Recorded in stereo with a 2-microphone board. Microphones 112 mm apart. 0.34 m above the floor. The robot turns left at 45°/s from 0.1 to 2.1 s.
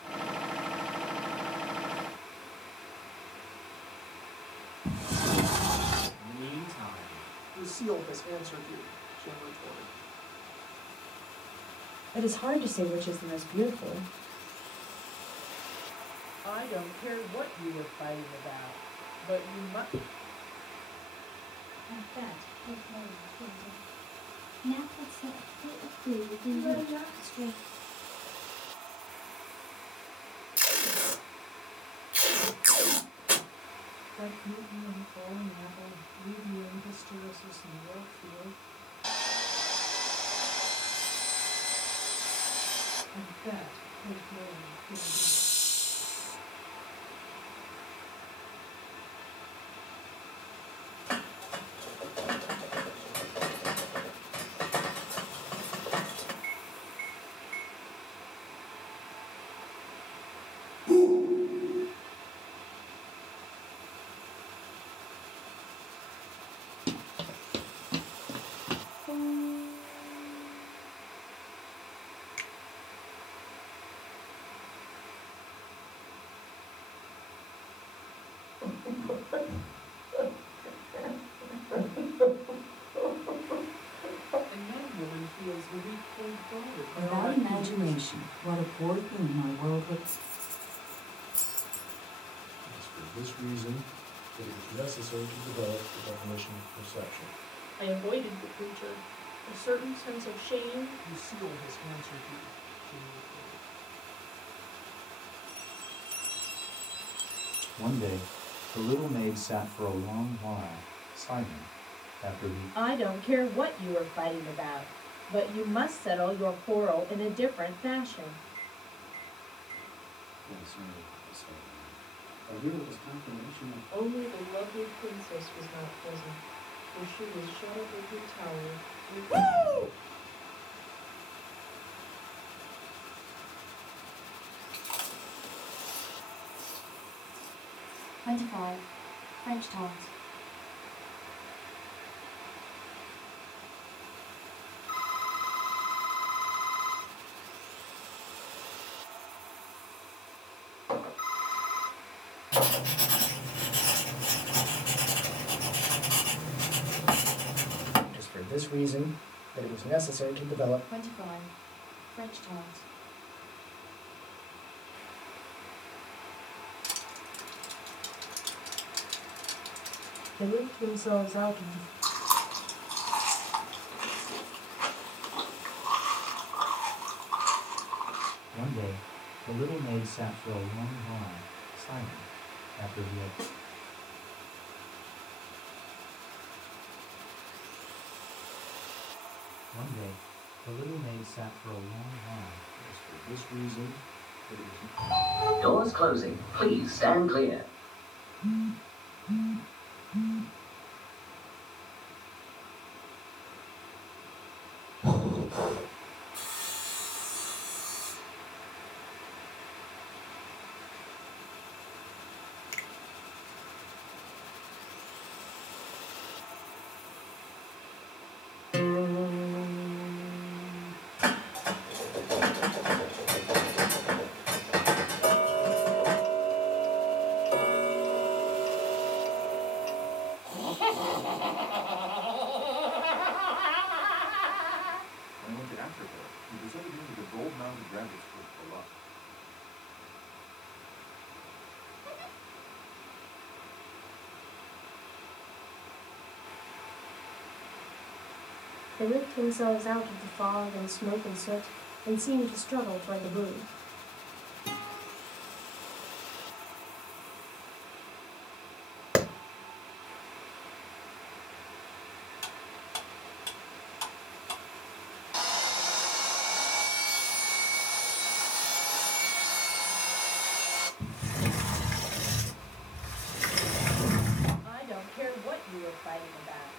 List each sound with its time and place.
4.8 s a sliding door: 60° right (ahead or behind), 1.3 m
6.2 s a man speaking: 35° right (ahead or behind), 1.5 m
7.5 s a woman speaking: 30° right (ahead or behind), 1.4 m
12.1 s a woman speaking: 20° right (ahead or behind), 1.0 m
16.4 s a woman speaking: 30° left (ahead or behind), 1.2 m
19.9 s a dropped coin: 25° left (ahead or behind), 2 m
21.9 s a woman speaking: 25° right (ahead or behind), 1.8 m
24.6 s a woman speaking: 45° left (ahead or behind), 1.8 m
26.5 s a child speaking: 25° left (ahead or behind), 1.1 m
30.6 s tape being pulled: 10° right (ahead or behind), 0.7 m
34.2 s a woman speaking: 25° right (ahead or behind), 1.1 m
39.0 s sawing: 10° left (ahead or behind), 0.8 m
43.1 s a woman speaking: 20° right (ahead or behind), 1.3 m
45.0 s a hiss: 75° left (ahead or behind), 0.5 m
51.1 s dishes clattering: 10° left (ahead or behind), 0.7 m
56.4 s a microwave: 10° left (ahead or behind), 1.4 m
60.9 s a shout: 35° left (ahead or behind), 1.8 m
66.9 s running footsteps: 50° right (ahead or behind), 0.9 m; by 68.8 s 20° right (ahead or behind), 1.4 m
69.1 s a violin: 70° left (ahead or behind), 1.5 m
72.4 s a finger snap: 10° left (ahead or behind), 0.8 m
78.6 s laughter: 5° right (ahead or behind), 1.2 m
84.5 s a woman speaking: 30° right (ahead or behind), 1.5 m
87.0 s a woman speaking: 50° right (ahead or behind), 1.8 m
90.0 s keys jangling: 35° left (ahead or behind), 0.8 m
92.7 s a man speaking: 45° right (ahead or behind), 1.6 m
97.8 s a woman speaking: 20° right (ahead or behind), 1.0 m
101.0 s a woman speaking: 50° right (ahead or behind), 2.0 m
105.5 s a bell: 45° right (ahead or behind), 0.6 m
107.8 s a man speaking: 35° right (ahead or behind), 1.3 m
112.8 s a woman speaking: 5° right (ahead or behind), 1.3 m
118.5 s a microwave: 40° right (ahead or behind), 1.3 m
120.5 s a man speaking: 45° right (ahead or behind), 1.3 m
123.9 s a woman speaking: 35° left (ahead or behind), 2 m
129.3 s a shout: 5° right (ahead or behind), 0.9 m
134.7 s chewing: 45° left (ahead or behind), 1.0 m
138.2 s a woman speaking: 15° left (ahead or behind), 2.5 m
144.9 s a phone ringing: 40° left (ahead or behind), 1.3 m
150.9 s a clink: 45° right (ahead or behind), 1.3 m
152.5 s writing: 30° left (ahead or behind), 1.7 m
158.1 s a man speaking: 20° right (ahead or behind), 1.0 m
160.9 s a woman speaking: 30° left (ahead or behind), 1.8 m
166.8 s crushing: 50° right (ahead or behind), 1.3 m
170.4 s a woman speaking: 45° left (ahead or behind), 1.3 m
172.0 s chewing: 15° left (ahead or behind), 2.5 m
178.5 s a man speaking: 40° left (ahead or behind), 1.9 m
183.4 s a snare drum: 30° left (ahead or behind), 1.4 m
189.7 s a man speaking: 10° right (ahead or behind), 1.8 m
192.8 s a man speaking: 15° right (ahead or behind), 1.2 m
195.0 s a sliding door: 10° right (ahead or behind), 1.9 m
198.4 s a phone buzzing: centre (ahead or behind), 0.7 m
205.0 s breathing: 10° right (ahead or behind), 0.8 m
206.3 s sawing: 35° left (ahead or behind), 1.5 m
212.7 s a finger snap: 25° left (ahead or behind), 0.7 m
218.7 s a guitar: 5° right (ahead or behind), 1.5 m
221.2 s dishes clattering: 15° right (ahead or behind), 1.5 m
225.2 s ticking: 75° left (ahead or behind), 0.5 m
230.4 s laughter: 45° right (ahead or behind), 1.8 m
235.4 s a man speaking: 20° left (ahead or behind), 1.6 m
242.1 s a giggle: 15° right (ahead or behind), 1.4 m
249.0 s a woman speaking: 20° right (ahead or behind), 1.2 m
254.7 s a guitar: 35° left (ahead or behind), 1.7 m
259.1 s a clap: 10° right (ahead or behind), 0.7 m
262.4 s cutlery clinking: 25° left (ahead or behind), 1.3 m
265.3 s sawing: 10° right (ahead or behind), 0.8 m
271.0 s a sliding door: 15° left (ahead or behind), 2 m
274.6 s a woman speaking: 20° right (ahead or behind), 1.1 m